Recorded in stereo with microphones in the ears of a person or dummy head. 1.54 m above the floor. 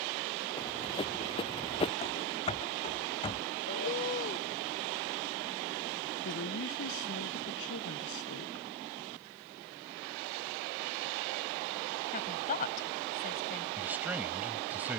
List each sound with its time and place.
0.6 s running footsteps: 20° left (ahead or behind); by 1.9 s 30° left (ahead or behind)
2.0 s running footsteps: 35° left (ahead or behind); by 3.5 s 25° left (ahead or behind)
3.7 s a bird: 45° left (ahead or behind)
6.2 s a woman speaking: 70° left (ahead or behind)
12.1 s a woman speaking: 45° left (ahead or behind)
13.8 s a man speaking: 10° right (ahead or behind)